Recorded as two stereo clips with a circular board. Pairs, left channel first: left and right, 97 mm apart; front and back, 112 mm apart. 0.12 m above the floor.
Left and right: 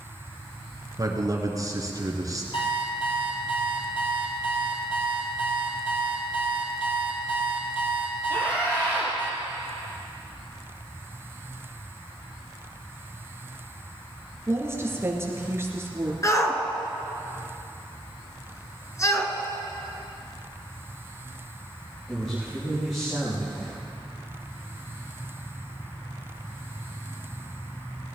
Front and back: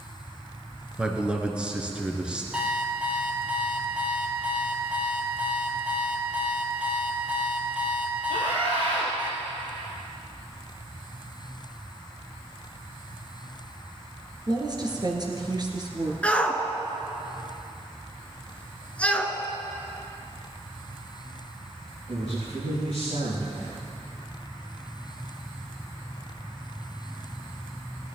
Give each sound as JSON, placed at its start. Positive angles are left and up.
{"t": 1.0, "sound": "a man speaking", "azimuth_deg": -105, "distance_m": 2.0}
{"t": 2.5, "sound": "an alarm clock", "azimuth_deg": 100, "distance_m": 2.0}
{"t": 8.3, "sound": "a scream", "azimuth_deg": 150, "distance_m": 4.0}
{"t": 14.5, "sound": "a woman speaking", "azimuth_deg": -145, "distance_m": 2.5}
{"t": 16.2, "sound": "a shout", "azimuth_deg": 70, "distance_m": 1.8}
{"t": 22.1, "sound": "a man speaking", "azimuth_deg": 180, "distance_m": 6.5}